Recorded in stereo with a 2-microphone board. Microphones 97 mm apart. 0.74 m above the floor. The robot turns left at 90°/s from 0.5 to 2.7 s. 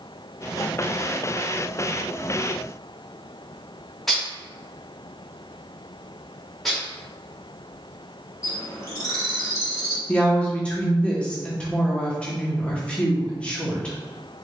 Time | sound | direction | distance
4.1 | dishes clattering | centre (ahead or behind) | 0.9 m
8.4 | a bird | 35° left (ahead or behind) | 1.0 m
10.1 | a woman speaking | 10° left (ahead or behind) | 0.8 m